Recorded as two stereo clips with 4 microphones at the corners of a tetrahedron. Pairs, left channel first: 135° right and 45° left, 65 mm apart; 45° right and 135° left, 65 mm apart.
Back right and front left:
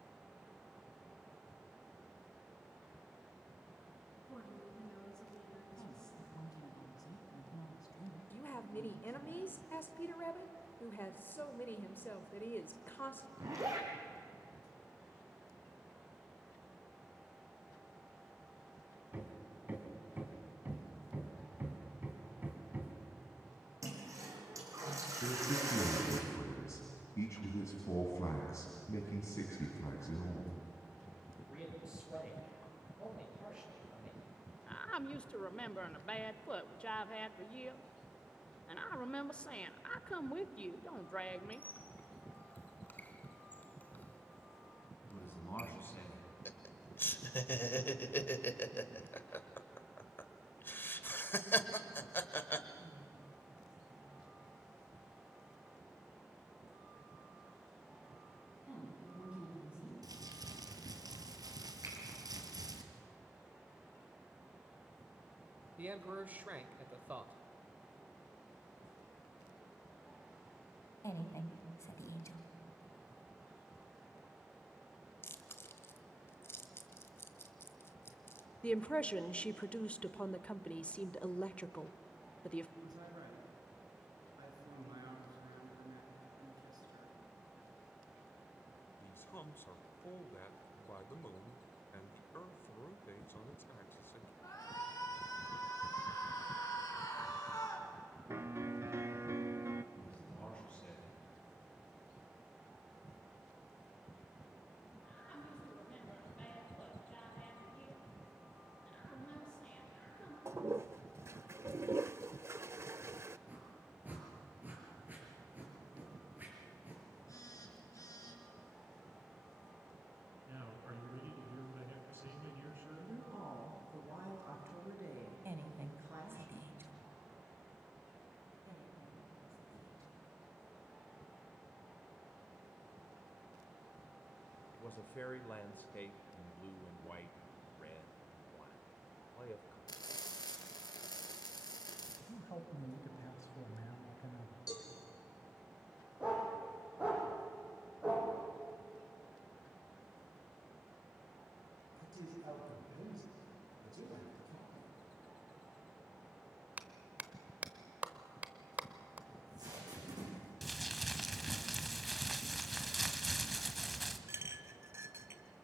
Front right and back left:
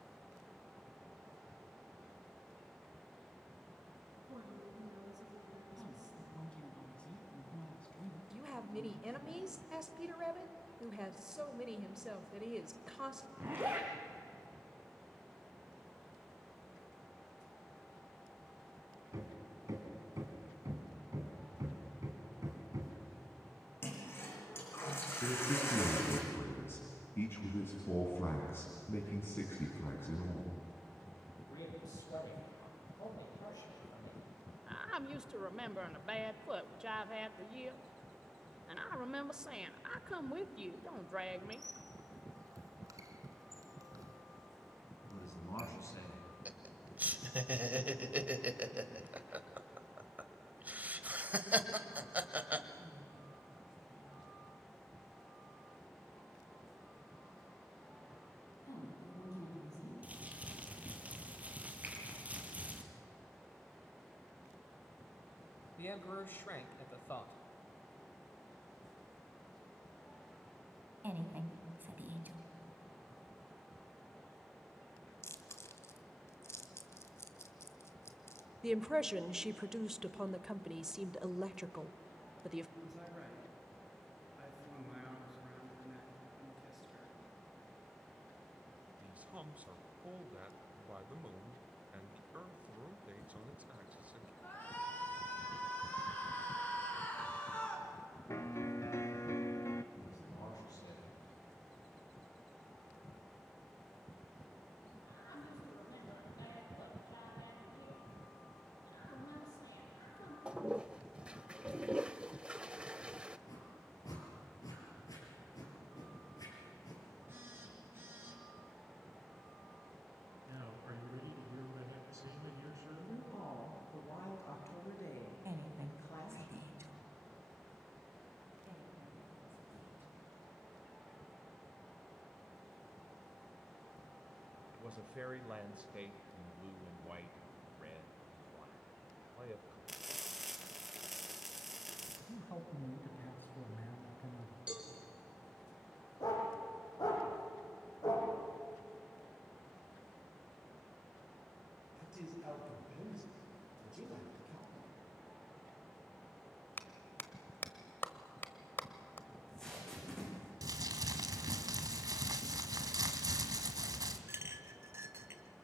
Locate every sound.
4.2 s a woman speaking: 145° left, 4.5 m
5.7 s a woman speaking: 120° right, 3.5 m
8.3 s a woman speaking: 155° right, 1.2 m
13.4 s a zipper: 75° left, 4.5 m
19.1 s hammering: 105° left, 3 m
23.8 s a toilet flushing: 5° left, 4 m
25.2 s a man speaking: 95° right, 3.5 m
31.5 s a man speaking: 30° right, 8.5 m
34.7 s a woman speaking: 170° right, 0.8 m
41.5 s a squeak: 160° left, 1.3 m
45.1 s a man speaking: 80° right, 4 m
46.5 s laughter: 175° right, 1.5 m
52.8 s a woman speaking: 65° left, 5 m
58.6 s a woman speaking: 30° right, 9 m
60.0 s crumpling: 65° left, 1.9 m
61.8 s a finger snap: 70° left, 7.5 m
65.8 s a man speaking: 10° right, 1.5 m
71.0 s a woman speaking: 170° right, 2.5 m
75.2 s chewing: 85° right, 1.1 m
78.6 s a woman speaking: 160° right, 0.8 m
82.8 s a man speaking: 50° left, 5 m
89.0 s a man speaking: 170° right, 1.2 m
94.4 s a shout: 100° right, 4 m
98.3 s a piano: straight ahead, 0.8 m
99.9 s a man speaking: 60° right, 10 m
105.0 s a woman speaking: 60° right, 9.5 m
110.5 s a toilet flushing: 70° left, 0.6 m
113.5 s a whoosh: 20° right, 5 m
117.3 s a phone buzzing: 170° right, 3 m
120.5 s a man speaking: 100° left, 5 m
123.1 s a woman speaking: 5° right, 5.5 m
125.5 s a woman speaking: 95° left, 2.0 m
128.7 s a woman speaking: 75° left, 8.5 m
134.7 s a man speaking: 175° right, 0.9 m
139.9 s frying: 140° right, 2.5 m
142.3 s a man speaking: 100° right, 2 m
144.7 s a cowbell: 155° right, 4.5 m
146.2 s a dog barking: 30° right, 8 m
152.0 s a man speaking: 55° left, 8.5 m
156.8 s a clap: 10° right, 0.9 m
159.3 s tape being pulled: 35° left, 9.5 m
160.6 s crumpling: 135° left, 1.3 m
164.3 s a clink: 90° left, 1.1 m